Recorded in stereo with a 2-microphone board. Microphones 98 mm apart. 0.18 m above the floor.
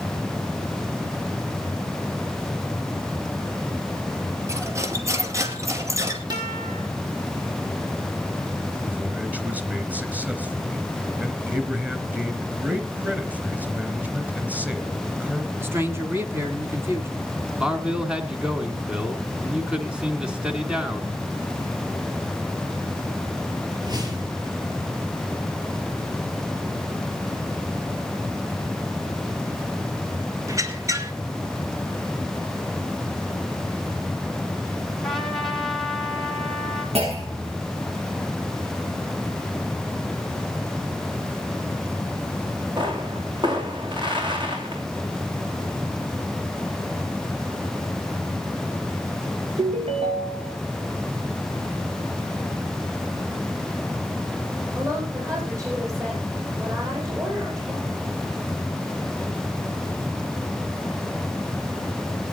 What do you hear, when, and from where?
4.5 s cutlery clinking: 30° right (ahead or behind), 2 m
6.3 s a guitar: 45° right (ahead or behind), 7 m
8.8 s a man speaking: 15° right (ahead or behind), 2.5 m
15.6 s a man speaking: 20° right (ahead or behind), 1.3 m
17.6 s a man speaking: 10° right (ahead or behind), 2.5 m
23.8 s a whoosh: 40° right (ahead or behind), 4.5 m
30.5 s a squeak: 30° right (ahead or behind), 2 m
35.0 s a trumpet: centre (ahead or behind), 2.5 m
37.0 s a clunk: 85° right, 8.5 m
42.8 s a pop: 50° right (ahead or behind), 3 m
49.6 s a ringtone: 75° right (ahead or behind), 3 m
54.8 s a woman speaking: 30° right (ahead or behind), 8.5 m